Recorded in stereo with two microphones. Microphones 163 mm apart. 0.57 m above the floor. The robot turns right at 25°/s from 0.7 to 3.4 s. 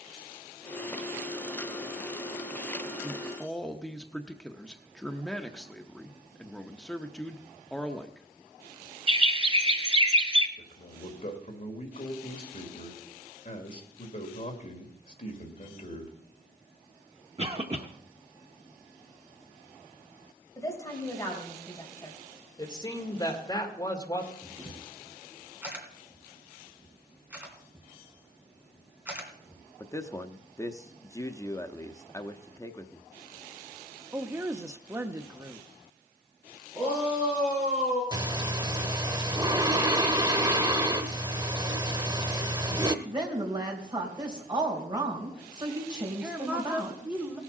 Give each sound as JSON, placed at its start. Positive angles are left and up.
{"t": 3.0, "sound": "a man speaking", "side_deg": 10, "distance_m": 0.7}
{"t": 9.1, "sound": "a bird", "side_deg": -35, "distance_m": 0.8}
{"t": 10.6, "sound": "a man speaking", "side_deg": 50, "distance_m": 1.9}
{"t": 17.4, "sound": "a cough", "side_deg": -35, "distance_m": 0.8}
{"t": 20.6, "sound": "a woman speaking", "side_deg": 20, "distance_m": 3.0}
{"t": 22.6, "sound": "a man speaking", "side_deg": 25, "distance_m": 2.0}
{"t": 24.4, "sound": "a camera shutter", "side_deg": -10, "distance_m": 3.0}
{"t": 29.8, "sound": "a man speaking", "side_deg": 20, "distance_m": 0.6}
{"t": 34.1, "sound": "a woman speaking", "side_deg": -15, "distance_m": 0.7}
{"t": 36.7, "sound": "a shout", "side_deg": -10, "distance_m": 10.0}
{"t": 38.1, "sound": "breathing", "side_deg": -25, "distance_m": 0.7}
{"t": 43.0, "sound": "a woman speaking", "side_deg": -25, "distance_m": 3.0}
{"t": 46.2, "sound": "a woman speaking", "side_deg": -10, "distance_m": 1.8}